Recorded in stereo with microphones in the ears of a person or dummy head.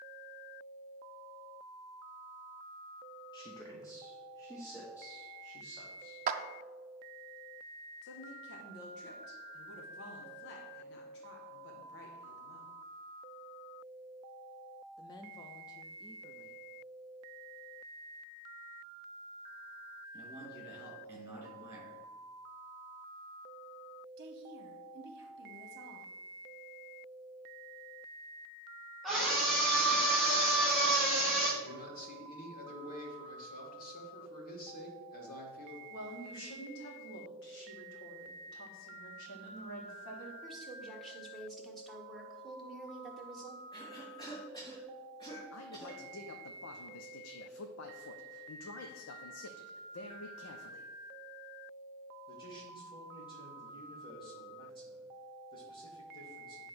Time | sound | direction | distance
3.3 | a man speaking | 25° left (ahead or behind) | 0.6 m
6.3 | a clap | 40° right (ahead or behind) | 0.6 m
8.0 | a woman speaking | 60° left (ahead or behind) | 1.0 m
15.0 | a woman speaking | 25° left (ahead or behind) | 0.5 m
20.1 | a man speaking | 15° right (ahead or behind) | 3 m
24.2 | a woman speaking | 50° right (ahead or behind) | 1.0 m
29.0 | a scream | centre (ahead or behind) | 2.5 m
31.6 | a man speaking | 50° left (ahead or behind) | 2 m
35.9 | a woman speaking | 65° left (ahead or behind) | 1.8 m
40.4 | a woman speaking | centre (ahead or behind) | 1.6 m
43.7 | a cough | 25° left (ahead or behind) | 3 m
45.5 | a man speaking | 85° left | 0.7 m
52.3 | a man speaking | 25° left (ahead or behind) | 1.7 m